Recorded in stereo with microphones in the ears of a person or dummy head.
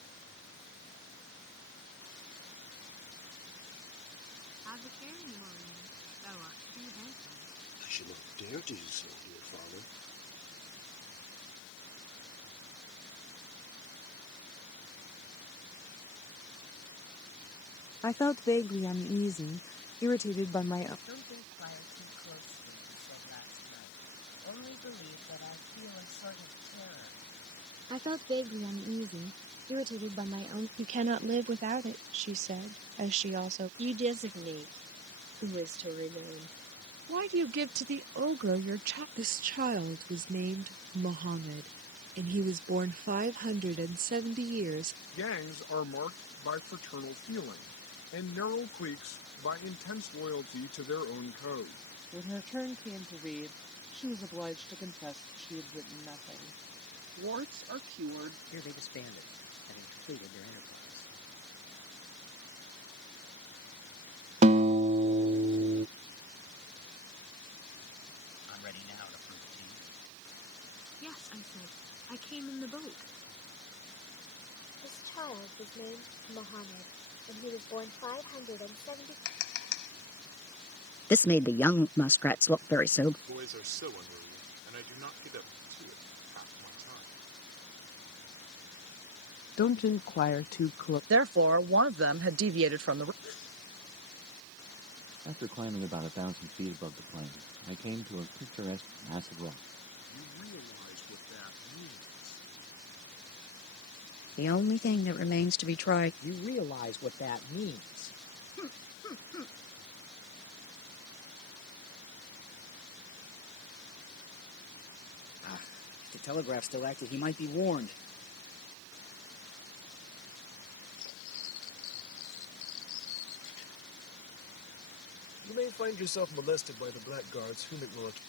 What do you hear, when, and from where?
4.7 s a woman speaking: 10° right (ahead or behind)
7.8 s a man speaking: 55° left (ahead or behind)
18.0 s a woman speaking: 10° left (ahead or behind)
21.1 s a woman speaking: 70° left (ahead or behind)
27.9 s a woman speaking: 20° right (ahead or behind)
30.8 s a woman speaking: 45° right (ahead or behind)
33.8 s a woman speaking: 35° right (ahead or behind)
37.1 s a woman speaking: 60° right (ahead or behind)
39.2 s a woman speaking: 45° right (ahead or behind)
45.1 s a man speaking: 70° left (ahead or behind)
52.1 s a woman speaking: centre (ahead or behind)
57.2 s a woman speaking: 75° right (ahead or behind)
58.5 s a man speaking: 65° left (ahead or behind)
64.4 s a guitar: 35° right (ahead or behind)
68.5 s a man speaking: 55° left (ahead or behind)
71.0 s a woman speaking: centre (ahead or behind)
74.8 s a woman speaking: 20° left (ahead or behind)
79.2 s tapping: 60° left (ahead or behind)
81.1 s a woman speaking: 10° left (ahead or behind)
83.3 s a man speaking: 65° right (ahead or behind)
89.6 s a woman speaking: 60° left (ahead or behind)
91.1 s a woman speaking: 70° right (ahead or behind)
93.2 s a sneeze: 90° left
95.2 s a man speaking: 30° right (ahead or behind)
100.1 s a man speaking: 85° left
104.4 s a woman speaking: 60° left (ahead or behind)
106.2 s a man speaking: 50° left (ahead or behind)
108.6 s laughter: 15° left (ahead or behind)
115.4 s a man speaking: 40° left (ahead or behind)
121.0 s cutlery clinking: 70° left (ahead or behind)
125.4 s a man speaking: 65° left (ahead or behind)